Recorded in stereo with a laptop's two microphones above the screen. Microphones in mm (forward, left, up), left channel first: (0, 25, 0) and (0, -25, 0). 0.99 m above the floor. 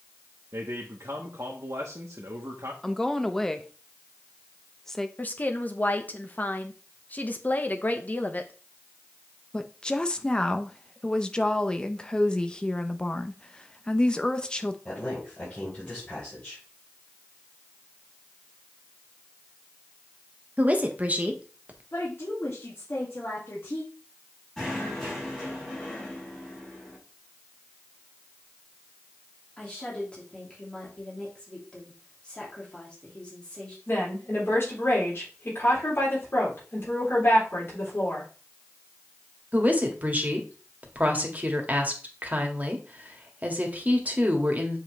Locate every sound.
0.5 s a man speaking: 80° right, 1.2 m
2.8 s a woman speaking: 10° left (ahead or behind), 0.9 m
5.2 s a woman speaking: 35° left (ahead or behind), 1.0 m
9.5 s a woman speaking: 20° left (ahead or behind), 0.6 m
14.8 s a man speaking: 25° left (ahead or behind), 4 m
20.6 s a woman speaking: 30° right (ahead or behind), 1.0 m
21.9 s a woman speaking: 55° left (ahead or behind), 2 m
24.6 s knocking: 10° left (ahead or behind), 4.5 m
29.6 s a woman speaking: 20° left (ahead or behind), 2.5 m
33.9 s a woman speaking: 50° left (ahead or behind), 3.5 m
39.5 s a woman speaking: 30° right (ahead or behind), 1.9 m